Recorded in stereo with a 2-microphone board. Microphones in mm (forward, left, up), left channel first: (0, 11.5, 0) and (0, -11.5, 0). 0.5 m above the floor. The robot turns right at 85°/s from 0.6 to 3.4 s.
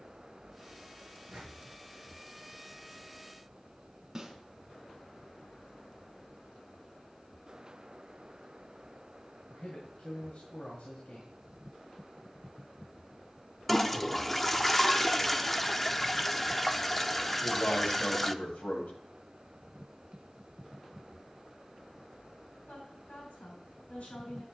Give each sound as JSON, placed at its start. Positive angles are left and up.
{"t": 1.3, "sound": "a whoosh", "side_deg": -70, "distance_m": 6.0}
{"t": 4.2, "sound": "a snare drum", "side_deg": -25, "distance_m": 2.5}
{"t": 9.5, "sound": "a man speaking", "side_deg": 70, "distance_m": 2.5}
{"t": 13.7, "sound": "a toilet flushing", "side_deg": 5, "distance_m": 0.5}
{"t": 17.4, "sound": "a man speaking", "side_deg": 70, "distance_m": 3.5}
{"t": 22.7, "sound": "a woman speaking", "side_deg": 80, "distance_m": 6.0}